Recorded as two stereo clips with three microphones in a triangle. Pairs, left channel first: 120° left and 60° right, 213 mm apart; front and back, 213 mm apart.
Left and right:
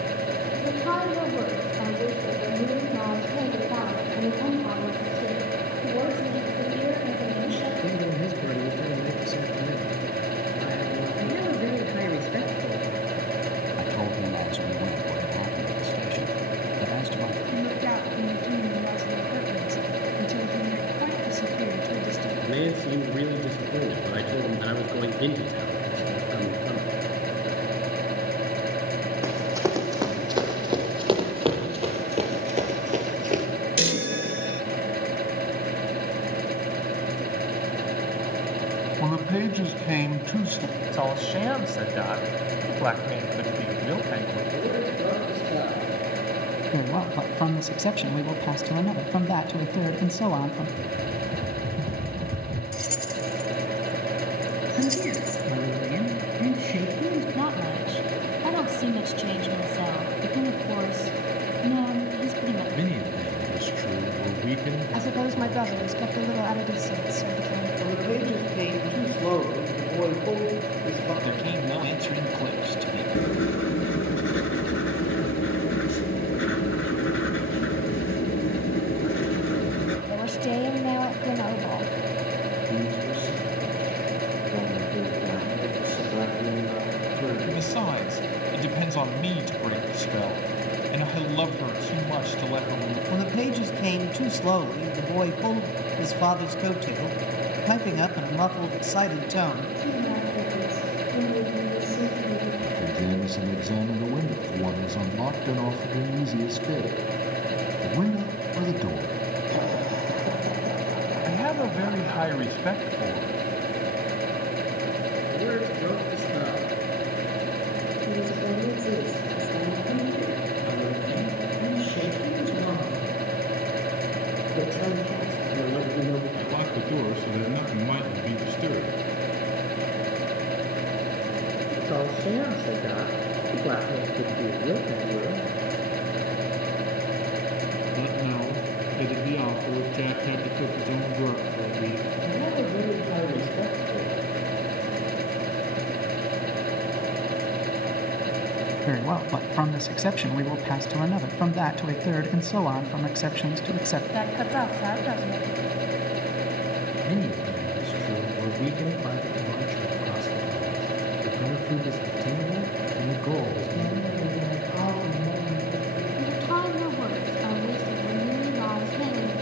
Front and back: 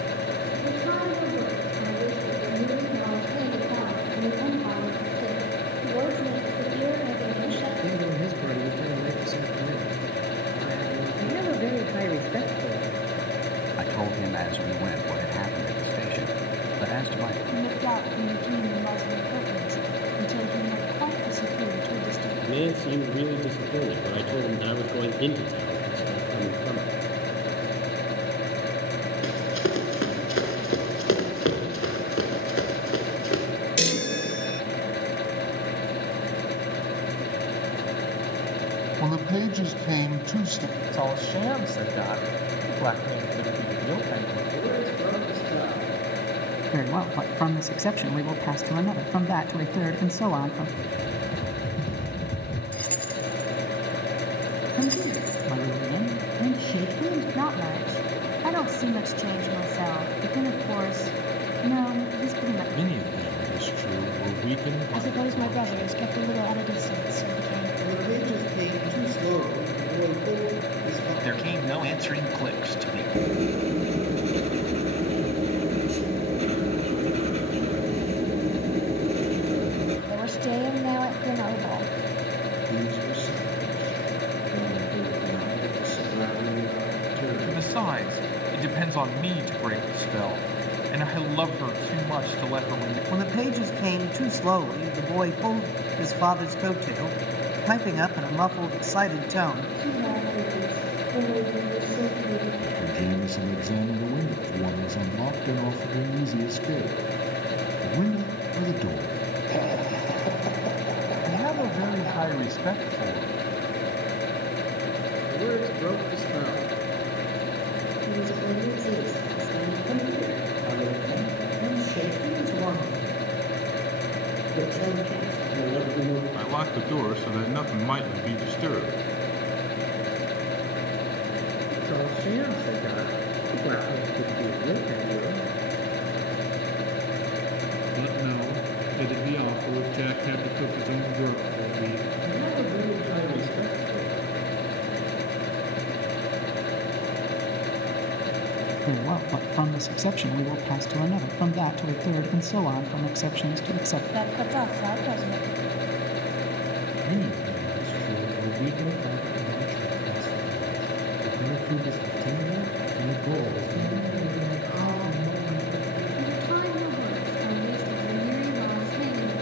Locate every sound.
0.5 s a woman speaking: 155° right, 9.5 m; by 5.5 s 110° right, 8.5 m
5.8 s a woman speaking: 115° right, 7.5 m
7.8 s a man speaking: 150° left, 2.5 m
11.2 s a man speaking: 80° right, 3.5 m
13.8 s a man speaking: 75° right, 1.1 m
17.5 s a woman speaking: 55° right, 1.8 m
22.4 s a man speaking: 60° right, 2.5 m
29.2 s running footsteps: 20° left, 5.5 m; by 33.5 s 5° right, 5 m
33.8 s a chime: 35° right, 0.8 m
39.0 s a man speaking: 130° right, 1.1 m
40.8 s a man speaking: 20° left, 1.6 m
44.5 s a man speaking: 20° right, 10 m
46.7 s a man speaking: 70° left, 1.4 m
50.8 s a rattle: 50° right, 4 m
52.7 s keys jangling: 80° right, 1.1 m
54.8 s a man speaking: 60° right, 2 m
57.4 s a woman speaking: 110° right, 1.7 m
62.7 s a man speaking: 50° right, 1.6 m
64.9 s a woman speaking: straight ahead, 1.1 m
67.8 s a man speaking: 155° right, 6 m
71.2 s a man speaking: 90° right, 1.5 m
73.2 s writing: 120° left, 1.9 m
80.1 s a woman speaking: 140° left, 1.1 m
82.7 s a man speaking: 20° left, 7.5 m
87.5 s a man speaking: 105° left, 1.6 m
93.1 s a man speaking: 110° left, 1.2 m
99.8 s a woman speaking: 115° left, 8 m
102.6 s a man speaking: 5° right, 1.8 m
109.5 s laughter: 50° right, 6 m
111.2 s a man speaking: 50° left, 1.2 m
115.3 s a man speaking: 70° right, 3.5 m
118.1 s a woman speaking: 15° right, 5.5 m
119.9 s a man speaking: 105° left, 7 m
124.5 s a man speaking: 60° left, 6 m
126.3 s a man speaking: 85° right, 2 m
131.7 s a man speaking: 10° left, 3 m
138.0 s a man speaking: 165° left, 2.0 m
142.2 s a man speaking: 170° left, 7 m
148.9 s a man speaking: 40° left, 1.2 m
154.1 s a woman speaking: 170° right, 1.6 m
157.1 s a man speaking: 145° right, 2.5 m
163.7 s a woman speaking: 170° left, 9.5 m
166.2 s a woman speaking: 175° right, 2.5 m